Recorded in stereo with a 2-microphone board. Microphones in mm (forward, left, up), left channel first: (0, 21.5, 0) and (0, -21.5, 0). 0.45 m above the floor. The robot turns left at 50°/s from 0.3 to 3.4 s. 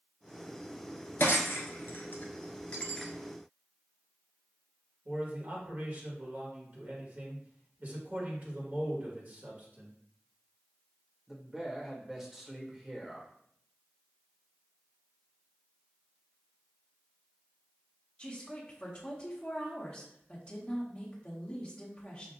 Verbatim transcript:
or if the operation of belonging to anything is according to the mode of its substance. The bear had best sleep here. She scraped for twenty-four hours, but did not make the least impression.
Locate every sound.
1.2 s breaking glass: 65° left (ahead or behind), 0.8 m; by 3.1 s 10° left (ahead or behind), 0.8 m
5.0 s a man speaking: 45° right (ahead or behind), 1.6 m
11.3 s a man speaking: 10° right (ahead or behind), 1.2 m
18.2 s a woman speaking: 20° left (ahead or behind), 1.3 m